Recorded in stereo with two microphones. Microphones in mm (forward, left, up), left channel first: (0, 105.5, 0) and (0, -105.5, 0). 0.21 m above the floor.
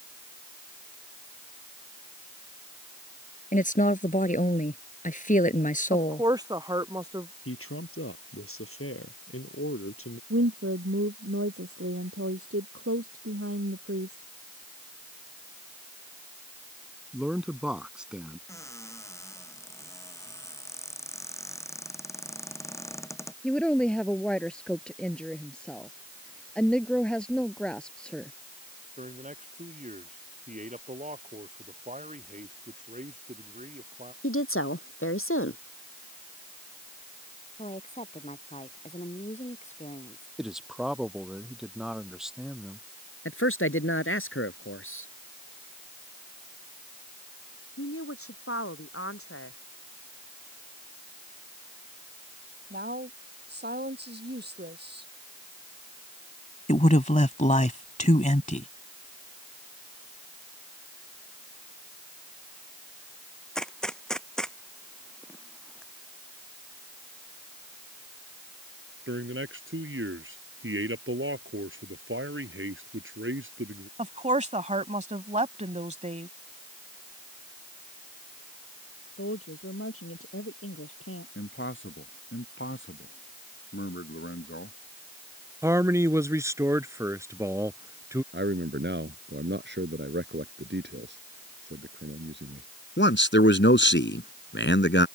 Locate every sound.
3.5 s a woman speaking: 35° left (ahead or behind)
5.9 s a woman speaking: 15° right (ahead or behind)
7.5 s a man speaking: 75° left (ahead or behind)
10.3 s a woman speaking: 80° right
17.1 s a man speaking: 5° right (ahead or behind)
18.5 s a cupboard door: 15° left (ahead or behind)
23.4 s a woman speaking: 5° left (ahead or behind)
29.0 s a man speaking: 35° right (ahead or behind)
34.2 s a woman speaking: 70° left (ahead or behind)
37.6 s a woman speaking: 30° left (ahead or behind)
40.4 s a man speaking: centre (ahead or behind)
43.2 s a man speaking: 70° left (ahead or behind)
47.8 s a woman speaking: 85° left
52.7 s a woman speaking: 50° right (ahead or behind)
56.7 s a man speaking: 35° left (ahead or behind)
63.5 s a gunshot: 5° left (ahead or behind)
69.1 s a man speaking: 65° right (ahead or behind)
74.0 s a woman speaking: 30° right (ahead or behind)
79.1 s a woman speaking: 80° left
81.3 s a man speaking: 60° left (ahead or behind)
85.6 s a man speaking: 10° right (ahead or behind)
88.3 s a man speaking: 55° right (ahead or behind)
93.0 s a man speaking: 55° left (ahead or behind)